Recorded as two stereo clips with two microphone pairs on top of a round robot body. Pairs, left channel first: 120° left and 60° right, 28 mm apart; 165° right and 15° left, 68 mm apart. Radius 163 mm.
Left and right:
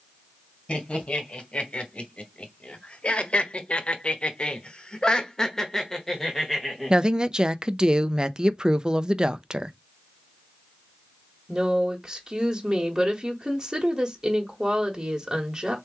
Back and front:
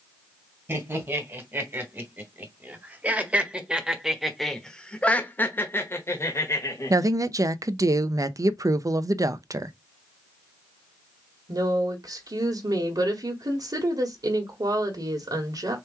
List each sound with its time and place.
0.7 s laughter: 70° left, 2.5 m; by 7.1 s 145° right, 1.7 m
6.9 s a woman speaking: 5° right, 0.7 m
11.5 s a woman speaking: 5° left, 1.6 m